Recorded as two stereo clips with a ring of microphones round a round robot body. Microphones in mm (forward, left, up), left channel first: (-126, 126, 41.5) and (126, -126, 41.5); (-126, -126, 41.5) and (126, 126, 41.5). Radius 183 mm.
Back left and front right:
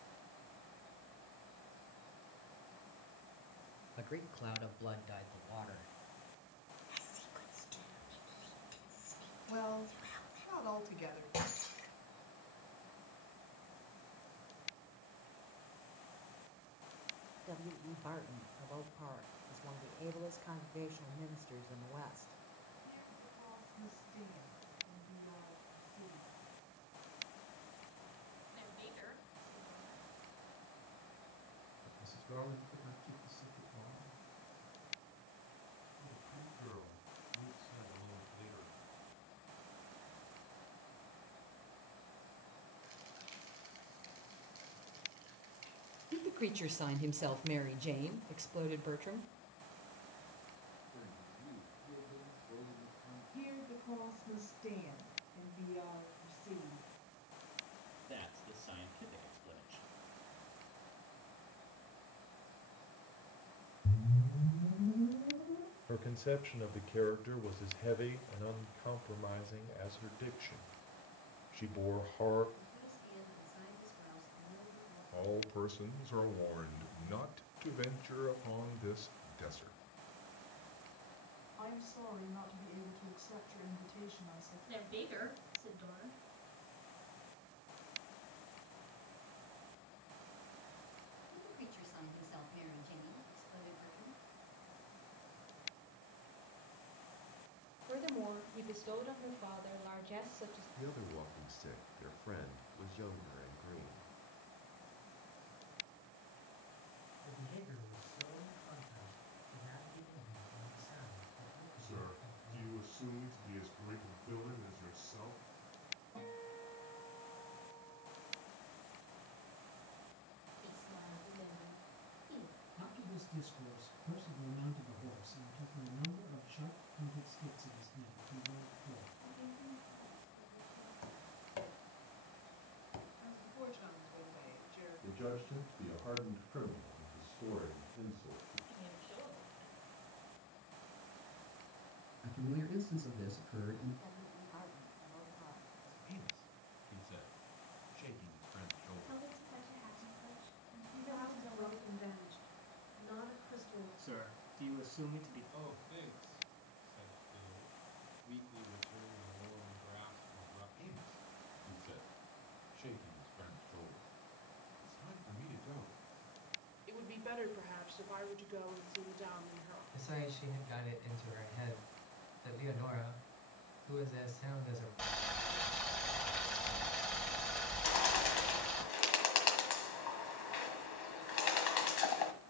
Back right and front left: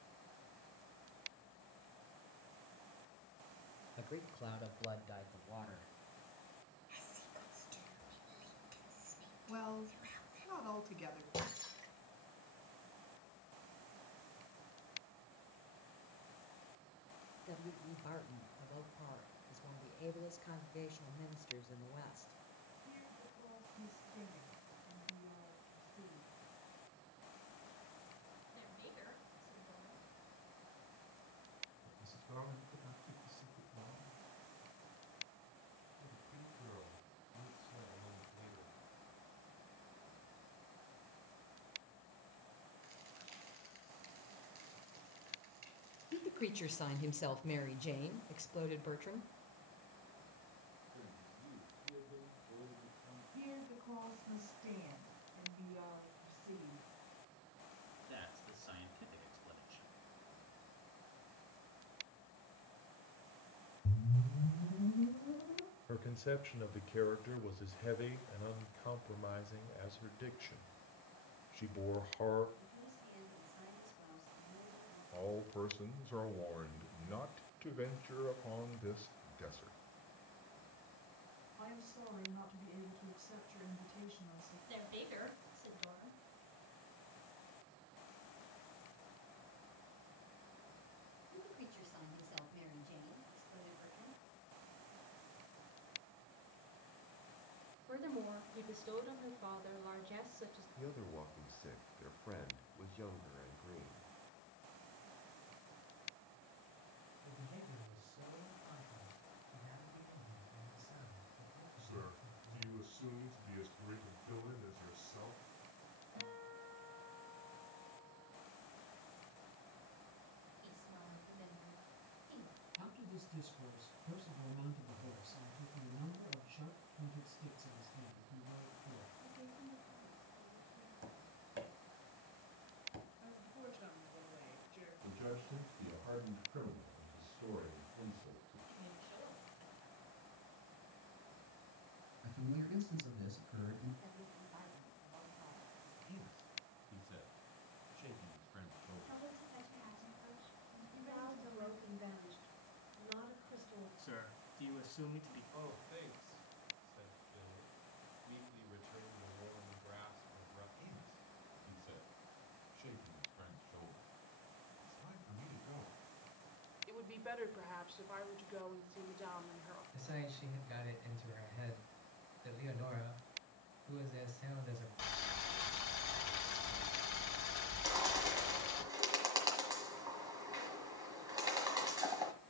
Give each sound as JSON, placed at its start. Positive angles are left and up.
{"t": 4.0, "sound": "a man speaking", "azimuth_deg": 175, "distance_m": 0.9}
{"t": 6.9, "sound": "whispering", "azimuth_deg": 95, "distance_m": 1.5}
{"t": 9.5, "sound": "a woman speaking", "azimuth_deg": 135, "distance_m": 3.0}
{"t": 11.3, "sound": "breaking glass", "azimuth_deg": 145, "distance_m": 5.5}
{"t": 17.5, "sound": "a woman speaking", "azimuth_deg": -120, "distance_m": 1.0}
{"t": 22.8, "sound": "a woman speaking", "azimuth_deg": 105, "distance_m": 3.5}
{"t": 28.5, "sound": "a woman speaking", "azimuth_deg": 145, "distance_m": 3.0}
{"t": 31.9, "sound": "a man speaking", "azimuth_deg": 80, "distance_m": 3.5}
{"t": 36.0, "sound": "a man speaking", "azimuth_deg": 105, "distance_m": 4.0}
{"t": 42.8, "sound": "a crack", "azimuth_deg": 10, "distance_m": 3.5}
{"t": 46.1, "sound": "a woman speaking", "azimuth_deg": -90, "distance_m": 0.9}
{"t": 50.9, "sound": "a man speaking", "azimuth_deg": 55, "distance_m": 5.5}
{"t": 53.3, "sound": "a woman speaking", "azimuth_deg": 65, "distance_m": 3.0}
{"t": 58.1, "sound": "a man speaking", "azimuth_deg": 25, "distance_m": 3.0}
{"t": 63.9, "sound": "a whoosh", "azimuth_deg": -175, "distance_m": 0.8}
{"t": 65.9, "sound": "a man speaking", "azimuth_deg": 180, "distance_m": 1.0}
{"t": 72.5, "sound": "a woman speaking", "azimuth_deg": 80, "distance_m": 4.5}
{"t": 75.1, "sound": "a man speaking", "azimuth_deg": 140, "distance_m": 1.2}
{"t": 81.6, "sound": "a woman speaking", "azimuth_deg": 100, "distance_m": 3.0}
{"t": 84.7, "sound": "a woman speaking", "azimuth_deg": 20, "distance_m": 5.0}
{"t": 91.3, "sound": "a woman speaking", "azimuth_deg": 90, "distance_m": 5.5}
{"t": 97.9, "sound": "a woman speaking", "azimuth_deg": 10, "distance_m": 1.5}
{"t": 100.8, "sound": "a man speaking", "azimuth_deg": 145, "distance_m": 1.1}
{"t": 107.2, "sound": "a man speaking", "azimuth_deg": 80, "distance_m": 5.0}
{"t": 111.8, "sound": "a man speaking", "azimuth_deg": 25, "distance_m": 7.0}
{"t": 116.2, "sound": "a guitar", "azimuth_deg": 50, "distance_m": 7.0}
{"t": 120.6, "sound": "a woman speaking", "azimuth_deg": 40, "distance_m": 7.5}
{"t": 122.8, "sound": "a man speaking", "azimuth_deg": 30, "distance_m": 7.5}
{"t": 129.2, "sound": "a woman speaking", "azimuth_deg": 115, "distance_m": 3.5}
{"t": 131.0, "sound": "tapping", "azimuth_deg": 100, "distance_m": 1.4}
{"t": 133.2, "sound": "a woman speaking", "azimuth_deg": 110, "distance_m": 4.0}
{"t": 135.0, "sound": "a man speaking", "azimuth_deg": 50, "distance_m": 3.5}
{"t": 138.7, "sound": "a woman speaking", "azimuth_deg": 40, "distance_m": 4.5}
{"t": 142.2, "sound": "a man speaking", "azimuth_deg": 15, "distance_m": 4.5}
{"t": 144.0, "sound": "a woman speaking", "azimuth_deg": 55, "distance_m": 3.0}
{"t": 146.1, "sound": "a man speaking", "azimuth_deg": 95, "distance_m": 3.0}
{"t": 149.0, "sound": "a woman speaking", "azimuth_deg": 35, "distance_m": 5.0}
{"t": 150.9, "sound": "a woman speaking", "azimuth_deg": 85, "distance_m": 4.5}
{"t": 154.0, "sound": "a man speaking", "azimuth_deg": -90, "distance_m": 2.0}
{"t": 155.5, "sound": "a man speaking", "azimuth_deg": 30, "distance_m": 3.5}
{"t": 160.8, "sound": "a man speaking", "azimuth_deg": 45, "distance_m": 7.5}
{"t": 166.9, "sound": "a woman speaking", "azimuth_deg": -35, "distance_m": 1.5}
{"t": 169.9, "sound": "a man speaking", "azimuth_deg": 100, "distance_m": 3.0}
{"t": 175.0, "sound": "boiling", "azimuth_deg": -140, "distance_m": 1.7}
{"t": 177.8, "sound": "a bird", "azimuth_deg": 125, "distance_m": 1.9}